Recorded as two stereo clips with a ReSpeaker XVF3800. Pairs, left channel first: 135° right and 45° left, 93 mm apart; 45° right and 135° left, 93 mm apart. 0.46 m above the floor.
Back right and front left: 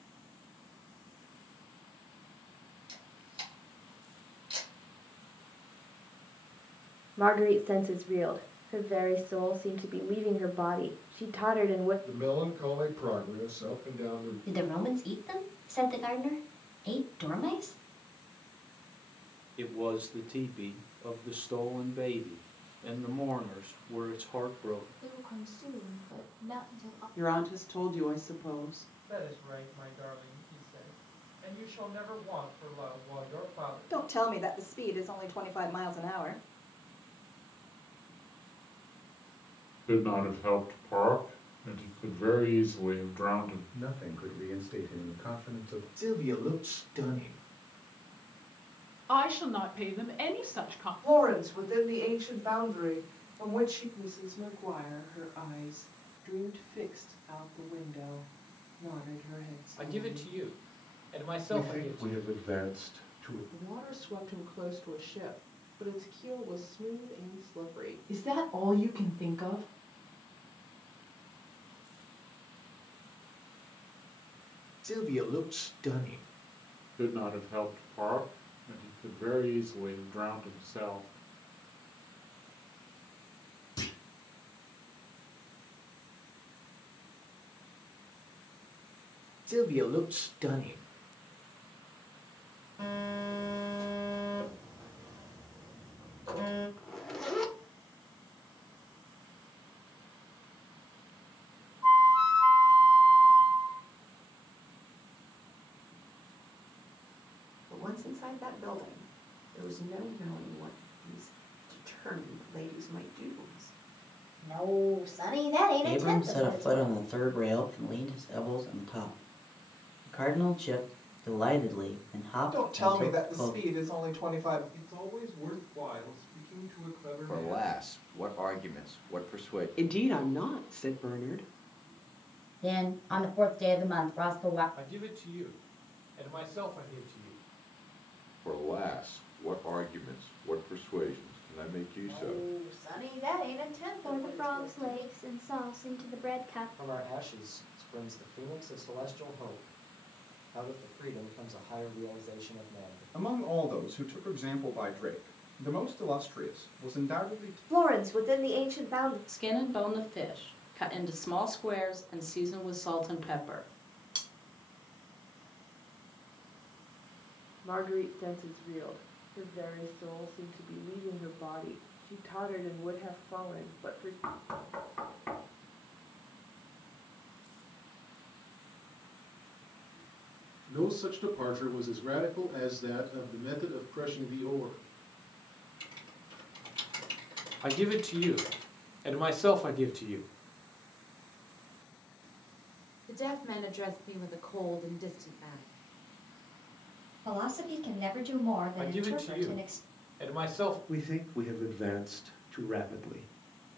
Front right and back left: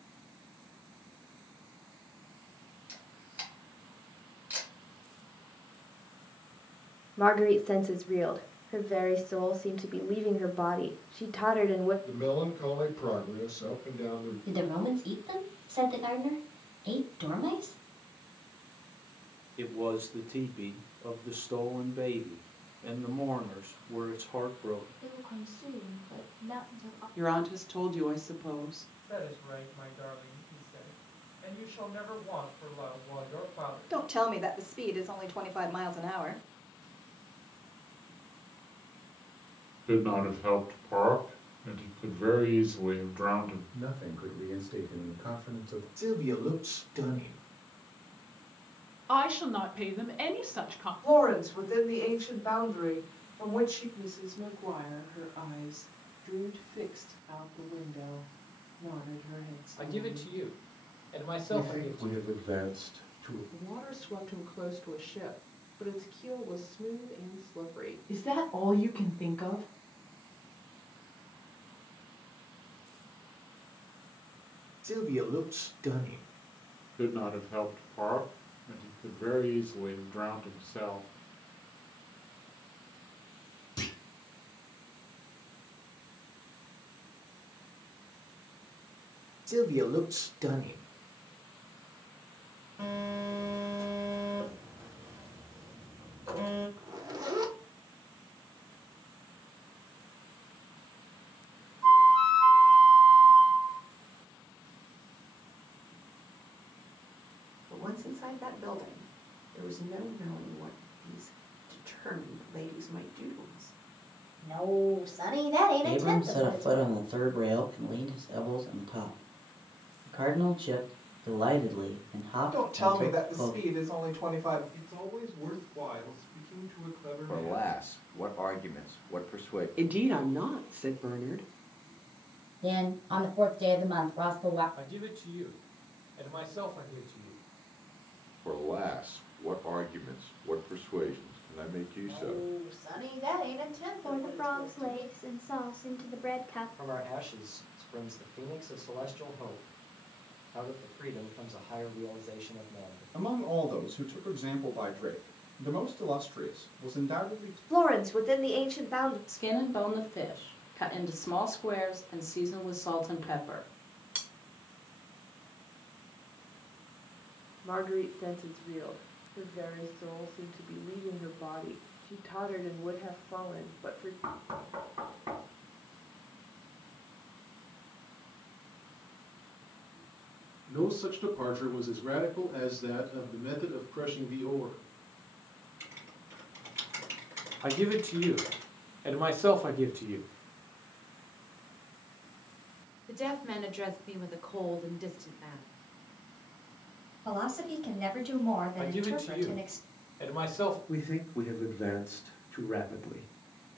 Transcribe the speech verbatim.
Marguerite's senses reeled. Her very soul seemed to be leaving her body. She tottered and would... The melancholy progress up and down the... Did the Romans eat them? Said the gardener. Ate dormice? It was the teepee of the stolen baby, and the mourners were its heartbroken. They will consume, but not until... Your aunt has told you, I suppose. That is right, my darling, he said. And you shall never want for love while your father... Don't tell me that the speed is only twenty-five miles an hour. Could not have helped Park, and he could very easily have drowned him. Nothing could reinstate him in the confidence of... Sylvia looked stunning. I shall not pay them any such compliment. Florence, within the ancient boundary, from which Missus Maguire, her eyes drooped fixed out the window, nodded her head slowly. I give it to you, and myself I think we have advanced to... The water swept him close to a ship, but its keel was smooth and slippery. Is that all you can think of? Sylvia looked stunning. Could not have helped Park, and he could very easily have drowned himself. Sylvia looked stunning. Once inside that building, there was no knowing what these determined ladies might do to us. No, Sonny, that ain't a Abram set a foot on the third rail and leaned his elbows on top. The Cardinal chipped delightedly and hopped. Don't tell me that the close. Speed is only twenty-five. It's always worthwhile speaking to a clever man. Alas, what arguments, what persuasion? Indeed, I'm not, said Bernard. Then, on the fourth day of the month, Roscoe wa- I give it to you, and myself I give to you. For alas, what arguments, what persuasions can I make use of? Oh, Sonny, that ain't a tenth. Pour the frog's legs and sauce into the bread cup. From our ashes springs the phoenix of celestial hope. Out of the freedom comes a higher realization of man. Among all those who took example by Drake, the most illustrious was undoubtedly Florence within the ancient boundary. Skin and bone the fish, cut into small squares and seasoned with salt and pepper. Marguerite's senses reeled. Her very soul seemed to be leaving her body. She tottered and would have fallen, but for... No such departure was as radical as that of the method of crushing the ore. I give it to you, and myself I give to you. The deaf man addressed me with a cold and distant manner. Philosophy can never do more than interpret and explain. And myself, we think we have advanced too rapidly.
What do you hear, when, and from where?
2.9 s a camera shutter: 65° left, 1.8 m
7.2 s a woman speaking: 20° left, 0.7 m
12.1 s a man speaking: 5° right, 2 m
14.5 s a woman speaking: 135° left, 1.7 m
19.6 s a man speaking: 100° left, 0.8 m
25.0 s a woman speaking: 80° left, 3 m
27.2 s a woman speaking: 145° right, 0.7 m
29.1 s a woman speaking: 10° left, 2.5 m
33.9 s a woman speaking: 150° right, 0.7 m
39.9 s a man speaking: 170° right, 1.2 m
43.7 s a man speaking: 115° left, 2.0 m
46.0 s a man speaking: 95° left, 1.5 m
49.1 s a woman speaking: 80° left, 0.8 m
51.0 s a woman speaking: 5° left, 2.5 m
54.0 s a woman speaking: 115° left, 2.5 m
59.8 s a man speaking: 35° right, 1.2 m
61.5 s a man speaking: 115° left, 3 m
63.5 s a woman speaking: 40° left, 1.1 m
68.1 s a woman speaking: 20° left, 1.2 m
74.8 s a man speaking: 140° left, 0.9 m
77.0 s a man speaking: 10° left, 0.8 m
83.8 s a clunk: 90° right, 1.0 m
89.5 s a man speaking: 110° left, 0.9 m
92.8 s a phone buzzing: 85° left, 1.5 m
96.8 s a zipper: 140° left, 0.8 m
101.8 s a flute: 40° left, 2.5 m
107.7 s a woman speaking: 75° left, 1.9 m
114.4 s a woman speaking: 85° left, 2.5 m
115.8 s a man speaking: 140° left, 1.4 m
122.5 s a woman speaking: 70° left, 3.5 m
124.7 s a man speaking: 90° left, 1.5 m
127.3 s a man speaking: 55° right, 0.7 m
129.8 s a woman speaking: 165° left, 0.7 m
132.6 s a woman speaking: 135° left, 2 m
134.8 s a man speaking: 110° left, 2.5 m
138.4 s a man speaking: straight behind, 0.8 m
142.0 s a woman speaking: 100° left, 3 m
144.0 s a woman speaking: 10° right, 0.7 m
146.8 s a man speaking: 55° left, 1.8 m
153.1 s a man speaking: 120° left, 2.0 m
157.7 s a woman speaking: 30° left, 0.9 m
159.3 s a woman speaking: 55° right, 1.0 m
164.2 s cutlery clinking: 65° left, 0.7 m
167.6 s a woman speaking: 100° right, 0.8 m
174.2 s knocking: 145° left, 1.6 m
180.7 s a man speaking: 70° left, 3.5 m
185.8 s writing: 75° left, 3 m
187.6 s a man speaking: 125° left, 0.7 m
193.1 s a woman speaking: 145° right, 0.9 m
197.2 s a woman speaking: 50° left, 2.5 m
198.8 s a man speaking: 15° right, 1.6 m
200.9 s a man speaking: 40° right, 1.0 m